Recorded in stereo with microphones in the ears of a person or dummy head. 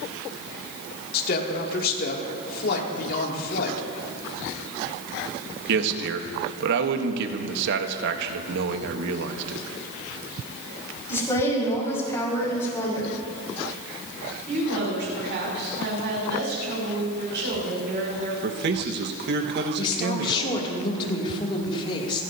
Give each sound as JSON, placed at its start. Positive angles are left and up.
{"t": 1.1, "sound": "a woman speaking", "side_deg": 50, "distance_m": 2.5}
{"t": 5.7, "sound": "a man speaking", "side_deg": -65, "distance_m": 1.2}
{"t": 11.1, "sound": "a woman speaking", "side_deg": 15, "distance_m": 5.5}
{"t": 14.5, "sound": "a woman speaking", "side_deg": -60, "distance_m": 6.5}
{"t": 18.4, "sound": "a man speaking", "side_deg": -50, "distance_m": 1.3}
{"t": 19.8, "sound": "a woman speaking", "side_deg": 30, "distance_m": 2.5}